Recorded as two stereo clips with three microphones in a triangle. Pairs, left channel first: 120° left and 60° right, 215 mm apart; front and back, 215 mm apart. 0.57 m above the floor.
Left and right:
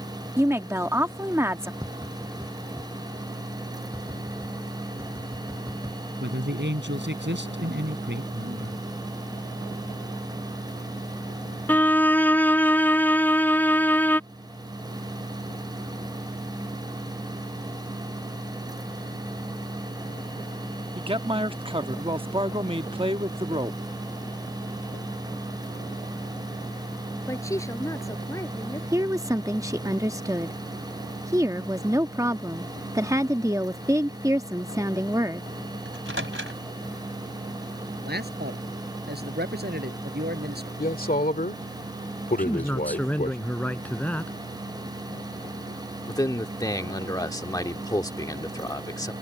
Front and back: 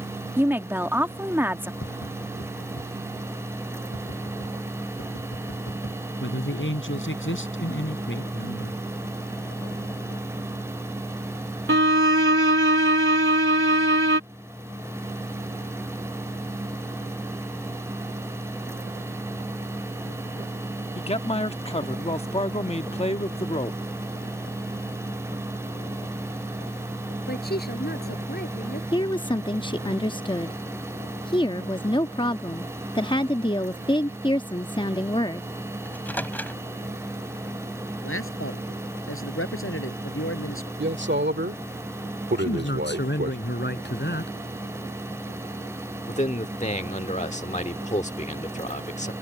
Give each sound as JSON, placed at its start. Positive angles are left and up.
{"t": 0.4, "sound": "a woman speaking", "azimuth_deg": -115}
{"t": 1.8, "sound": "tapping", "azimuth_deg": 20}
{"t": 6.2, "sound": "a man speaking", "azimuth_deg": -25}
{"t": 11.7, "sound": "a violin", "azimuth_deg": -160}
{"t": 20.9, "sound": "a man speaking", "azimuth_deg": -25}
{"t": 27.3, "sound": "a woman speaking", "azimuth_deg": 45}
{"t": 28.9, "sound": "a woman speaking", "azimuth_deg": -10}
{"t": 35.9, "sound": "a microwave", "azimuth_deg": -80}
{"t": 38.0, "sound": "a man speaking", "azimuth_deg": -20}
{"t": 40.8, "sound": "a man speaking", "azimuth_deg": 160}
{"t": 42.4, "sound": "a man speaking", "azimuth_deg": 35}
{"t": 46.1, "sound": "a man speaking", "azimuth_deg": 50}